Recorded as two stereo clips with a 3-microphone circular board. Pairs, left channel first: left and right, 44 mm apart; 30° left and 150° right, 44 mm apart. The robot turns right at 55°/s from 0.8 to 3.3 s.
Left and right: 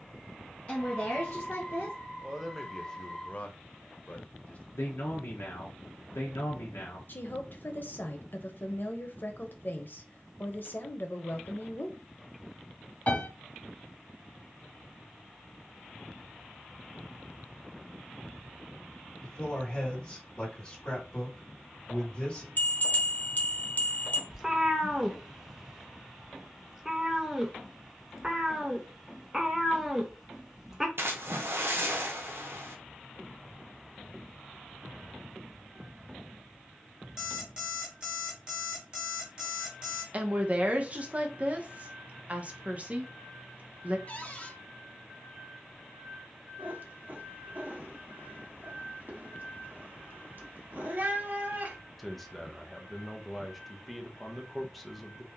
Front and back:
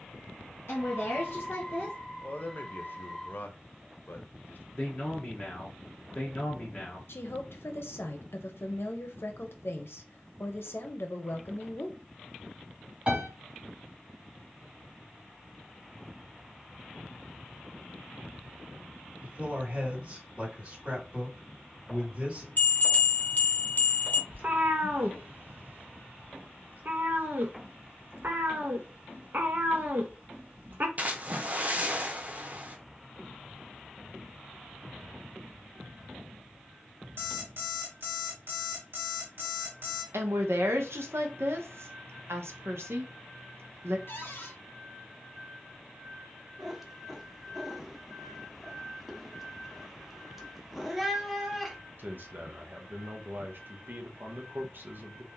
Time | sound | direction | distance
0.7 | a woman speaking | 30° left | 0.9 m
2.2 | a man speaking | 20° right | 0.7 m
4.7 | a man speaking | 100° left | 0.9 m
7.1 | a woman speaking | 50° left | 0.7 m
13.1 | a piano | 145° left | 2.0 m
19.2 | a man speaking | 140° left | 1.7 m
22.6 | a bell | 60° left | 0.8 m
24.3 | a cat meowing | 170° right | 0.6 m
31.0 | a splash | 100° right | 0.7 m
37.2 | an alarm clock | 160° right | 1.6 m
40.1 | a woman speaking | 150° right | 0.8 m
44.1 | a cupboard door | 35° left | 0.8 m
46.6 | a cat meowing | 65° right | 0.6 m
52.0 | a man speaking | straight behind | 0.8 m